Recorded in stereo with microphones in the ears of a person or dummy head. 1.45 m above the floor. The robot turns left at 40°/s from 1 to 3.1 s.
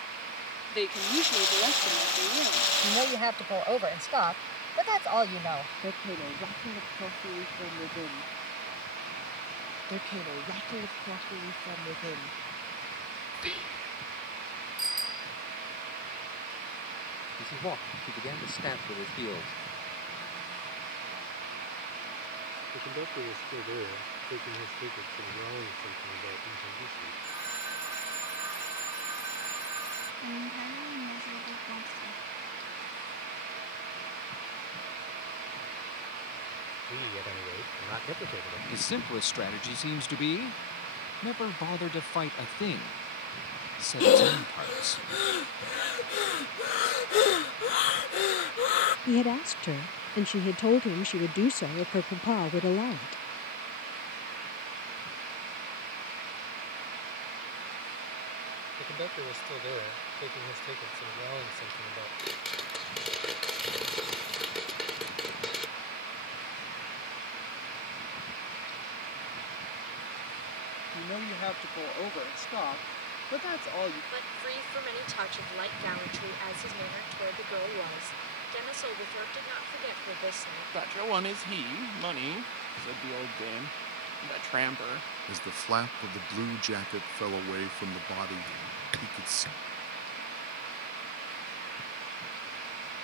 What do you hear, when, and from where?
0.7 s a woman speaking: 5° left; by 2.7 s 65° right
2.8 s a woman speaking: 35° right (ahead or behind); by 5.7 s 25° right (ahead or behind)
5.8 s a woman speaking: 25° right (ahead or behind)
9.9 s a woman speaking: 35° right (ahead or behind)
13.3 s whispering: 5° right (ahead or behind)
14.8 s a bicycle bell: 25° right (ahead or behind)
17.4 s a man speaking: 25° left (ahead or behind)
22.7 s a man speaking: 55° right (ahead or behind)
27.2 s a phone ringing: 20° right (ahead or behind)
30.2 s a woman speaking: 55° right (ahead or behind)
36.9 s a man speaking: 20° right (ahead or behind)
38.7 s a man speaking: 70° left (ahead or behind)
44.0 s breathing: 40° left (ahead or behind)
49.1 s a woman speaking: 40° left (ahead or behind)
58.8 s a man speaking: 40° right (ahead or behind)
62.2 s a pop: centre (ahead or behind)
70.9 s a woman speaking: 45° left (ahead or behind)
74.1 s a woman speaking: 70° right (ahead or behind)
80.7 s a man speaking: 35° right (ahead or behind)
85.3 s a man speaking: 75° right (ahead or behind)
88.5 s a drawer: 75° right (ahead or behind)